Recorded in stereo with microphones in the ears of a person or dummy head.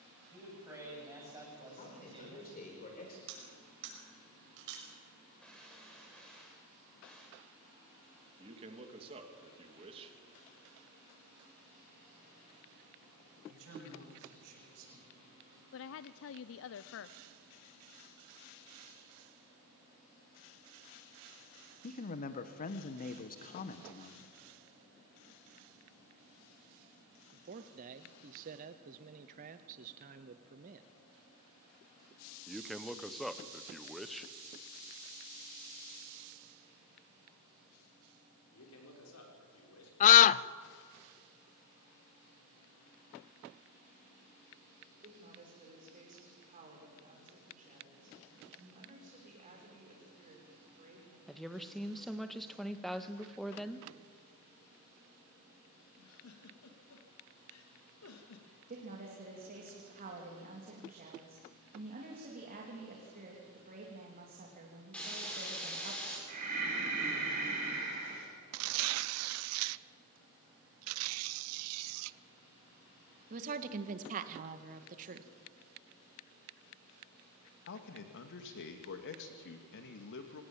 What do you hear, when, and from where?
0.3 s a man speaking: 15° right (ahead or behind), 8.5 m; by 2.5 s 30° right (ahead or behind), 8.5 m
1.8 s a man speaking: 40° left (ahead or behind), 6 m
3.3 s cutlery clinking: 60° right (ahead or behind), 6 m
5.4 s a gunshot: centre (ahead or behind), 5 m
8.4 s a man speaking: 25° right (ahead or behind), 3 m
13.4 s a man speaking: 75° right (ahead or behind), 10 m
15.7 s a woman speaking: 65° left (ahead or behind), 0.6 m
21.8 s a man speaking: 40° left (ahead or behind), 1.2 m
27.3 s a man speaking: 40° right (ahead or behind), 0.8 m
32.5 s a man speaking: 5° right (ahead or behind), 0.9 m
38.5 s a man speaking: 85° left, 6 m
40.0 s a scream: 45° left (ahead or behind), 0.6 m
45.0 s a woman speaking: 40° right (ahead or behind), 6 m
51.3 s a woman speaking: 5° left (ahead or behind), 1.5 m
56.0 s a giggle: 90° left, 3 m
58.7 s a woman speaking: 45° right (ahead or behind), 3 m
64.9 s a hiss: 10° left (ahead or behind), 6 m
66.3 s breathing: 45° right (ahead or behind), 4.5 m
68.5 s tearing paper: 75° right (ahead or behind), 0.6 m
73.3 s a woman speaking: 40° right (ahead or behind), 1.7 m
77.7 s a man speaking: 60° left (ahead or behind), 2.5 m